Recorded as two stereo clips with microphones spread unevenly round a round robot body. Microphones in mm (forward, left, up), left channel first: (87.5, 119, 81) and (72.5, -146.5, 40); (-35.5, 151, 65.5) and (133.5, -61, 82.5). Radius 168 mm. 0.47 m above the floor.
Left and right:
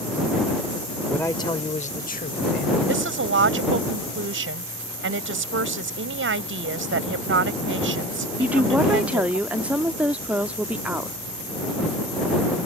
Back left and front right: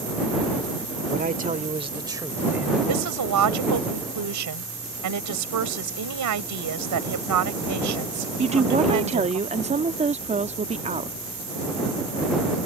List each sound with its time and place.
1.1 s a man speaking: straight ahead; by 2.8 s 35° left
2.9 s a woman speaking: 55° right
8.4 s a woman speaking: 45° right